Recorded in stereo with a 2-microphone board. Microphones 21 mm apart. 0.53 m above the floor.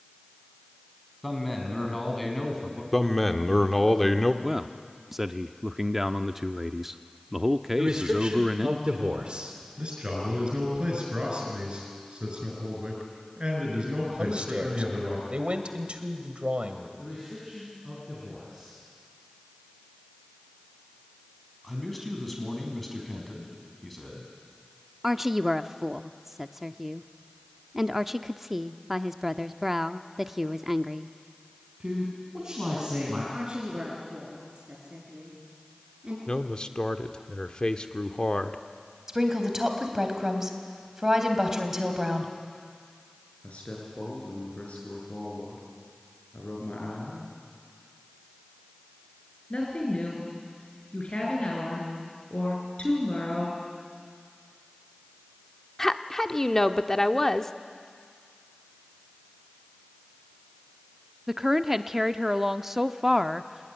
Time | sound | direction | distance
1.2 | a man speaking | 5° left (ahead or behind) | 4.5 m
2.9 | a man speaking | 10° left (ahead or behind) | 1.3 m
4.4 | a man speaking | 15° right (ahead or behind) | 0.6 m
7.8 | a man speaking | 50° right (ahead or behind) | 2 m
9.8 | a man speaking | 50° right (ahead or behind) | 7.5 m
14.2 | a man speaking | 65° right (ahead or behind) | 2 m
17.0 | a man speaking | 15° left (ahead or behind) | 6.5 m
21.6 | a man speaking | 10° left (ahead or behind) | 4.5 m
25.0 | a woman speaking | 15° right (ahead or behind) | 0.7 m
31.8 | a woman speaking | 25° right (ahead or behind) | 5.5 m
33.3 | a woman speaking | 50° right (ahead or behind) | 7 m
36.3 | a man speaking | 45° left (ahead or behind) | 1.0 m
39.1 | a woman speaking | 20° right (ahead or behind) | 3 m
43.4 | a man speaking | 80° left | 7 m
49.5 | a woman speaking | 60° left (ahead or behind) | 7 m
55.8 | a woman speaking | 20° left (ahead or behind) | 0.9 m
61.3 | a woman speaking | 15° right (ahead or behind) | 0.7 m